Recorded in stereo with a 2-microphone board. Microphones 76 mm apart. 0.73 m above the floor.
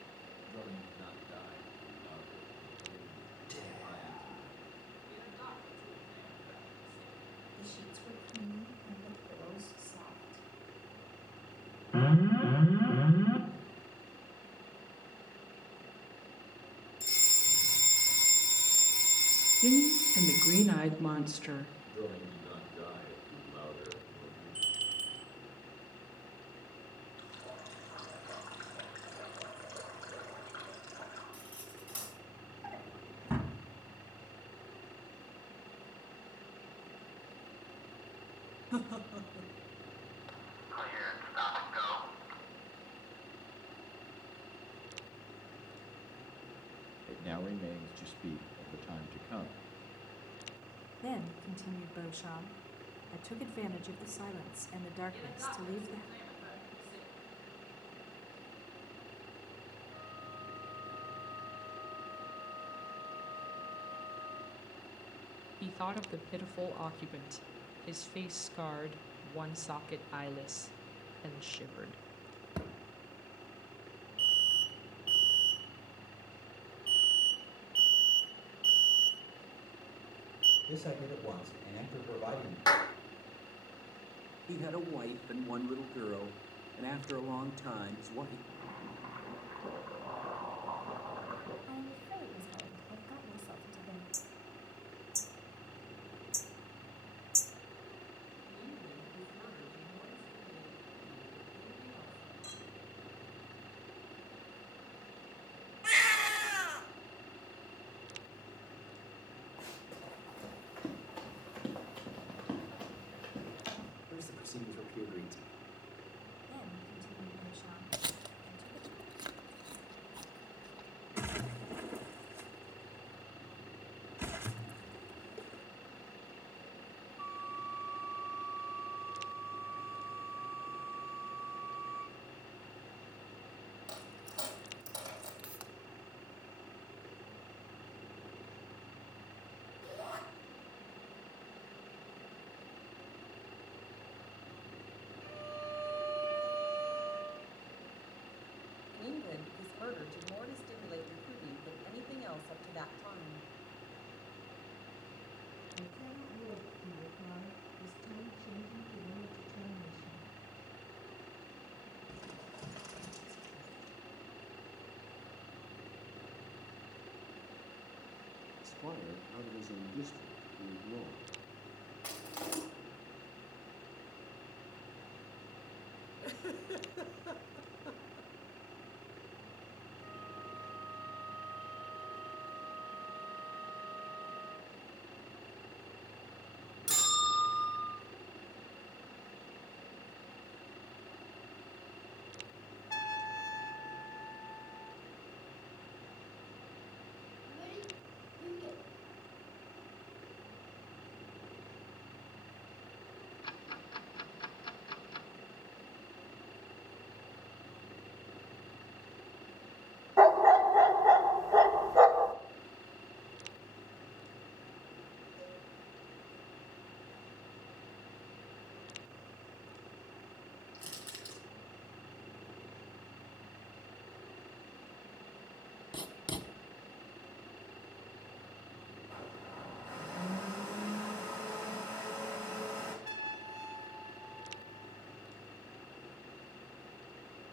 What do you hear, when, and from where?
0.4 s a man speaking: 30° right (ahead or behind), 3 m; by 4.5 s 10° right (ahead or behind), 6 m
3.5 s whispering: 15° left (ahead or behind), 5 m
5.0 s a woman speaking: 35° right (ahead or behind), 7.5 m
7.6 s a woman speaking: 25° right (ahead or behind), 3.5 m
11.9 s an alarm: 50° left (ahead or behind), 1.6 m
17.0 s a fire alarm: 45° left (ahead or behind), 4 m
19.6 s a woman speaking: 10° right (ahead or behind), 1.4 m
21.9 s a man speaking: 25° right (ahead or behind), 7 m
24.6 s a bell: 15° right (ahead or behind), 1.0 m
27.2 s a running tap: 35° left (ahead or behind), 4.5 m
31.3 s cutlery clinking: 20° right (ahead or behind), 4 m
32.6 s a drawer: 30° right (ahead or behind), 1.7 m
38.7 s laughter: 25° right (ahead or behind), 0.9 m
40.3 s a man speaking: 5° left (ahead or behind), 1.5 m
47.1 s a man speaking: 15° right (ahead or behind), 0.6 m
51.0 s a woman speaking: 25° left (ahead or behind), 0.8 m
55.0 s a woman speaking: 20° right (ahead or behind), 8.5 m
59.9 s a flute: 60° right (ahead or behind), 1.2 m
65.6 s a woman speaking: 5° right (ahead or behind), 0.6 m
72.6 s a thud: 65° right (ahead or behind), 1.0 m
74.2 s an alarm: 15° left (ahead or behind), 1.7 m
80.7 s a man speaking: 50° left (ahead or behind), 3.5 m
82.7 s a clap: 60° left (ahead or behind), 0.5 m
84.5 s a man speaking: 40° right (ahead or behind), 0.8 m
88.5 s boiling: 55° right (ahead or behind), 4 m
91.7 s a woman speaking: 65° right (ahead or behind), 1.4 m
94.1 s hammering: 35° right (ahead or behind), 0.5 m
98.5 s a woman speaking: 20° left (ahead or behind), 5 m
102.4 s a clink: 35° left (ahead or behind), 3 m
105.8 s a baby crying: 5° right (ahead or behind), 2 m
109.6 s running footsteps: 45° left (ahead or behind), 3 m; by 113.9 s 20° right (ahead or behind), 5.5 m
114.1 s a man speaking: 30° left (ahead or behind), 1.7 m
116.5 s a woman speaking: 70° right (ahead or behind), 1.4 m
117.9 s chewing: 60° right (ahead or behind), 0.6 m
121.2 s a splash: 30° right (ahead or behind), 0.7 m
127.2 s a flute: 30° right (ahead or behind), 1.4 m
133.9 s a dropped coin: 55° right (ahead or behind), 3.5 m
135.4 s a pop: 15° right (ahead or behind), 0.7 m
139.8 s a shout: centre (ahead or behind), 7 m
145.2 s a violin: 50° left (ahead or behind), 3.5 m
148.9 s a woman speaking: 55° left (ahead or behind), 1.3 m
155.8 s a woman speaking: 45° left (ahead or behind), 5 m
162.1 s crumpling: 45° right (ahead or behind), 2.0 m
168.6 s a man speaking: 45° right (ahead or behind), 0.9 m
172.0 s crushing: 25° left (ahead or behind), 4 m
176.2 s a giggle: 50° left (ahead or behind), 0.7 m
180.0 s a flute: 20° left (ahead or behind), 1.7 m
186.9 s a bell: 5° right (ahead or behind), 1.7 m
192.9 s a trumpet: 45° left (ahead or behind), 0.9 m
197.4 s a child speaking: 10° right (ahead or behind), 3.5 m
203.4 s ticking: 80° left, 0.6 m
210.2 s a dog barking: 40° right (ahead or behind), 0.7 m
215.4 s a cowbell: 30° right (ahead or behind), 3.5 m
220.7 s crushing: 25° left (ahead or behind), 4 m
225.9 s writing: 70° left (ahead or behind), 1.0 m
229.1 s a blender: 25° left (ahead or behind), 4 m
233.1 s a trumpet: 40° right (ahead or behind), 3 m